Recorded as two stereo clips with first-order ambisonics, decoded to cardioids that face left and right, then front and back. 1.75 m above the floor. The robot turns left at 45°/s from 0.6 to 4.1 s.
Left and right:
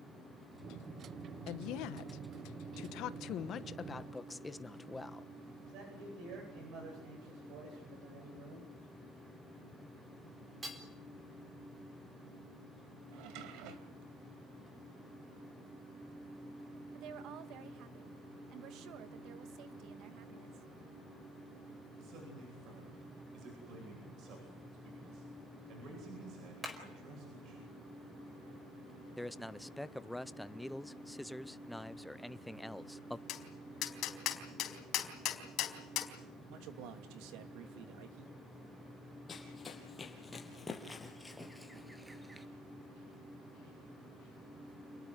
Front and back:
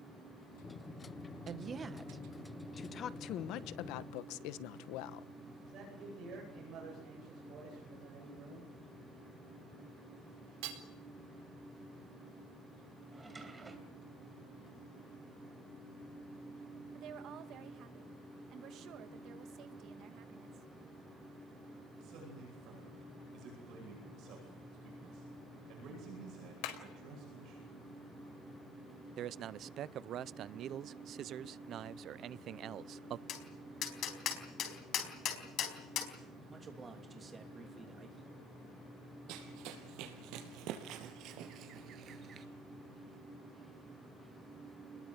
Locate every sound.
1.5 s a woman speaking: 125° left, 1.2 m; by 5.3 s 10° left, 1.2 m
5.6 s a man speaking: 120° right, 10 m
10.6 s hammering: 170° right, 4.5 m
13.1 s a drawer: 105° right, 3 m
16.9 s a woman speaking: 130° right, 2 m
22.0 s a man speaking: 135° right, 10 m
26.6 s hammering: 10° right, 4.5 m
29.2 s a man speaking: straight behind, 0.5 m
33.3 s tapping: 45° left, 4 m
36.5 s a man speaking: 110° right, 3 m
39.3 s running footsteps: 160° left, 4 m; by 42.5 s 155° right, 1.9 m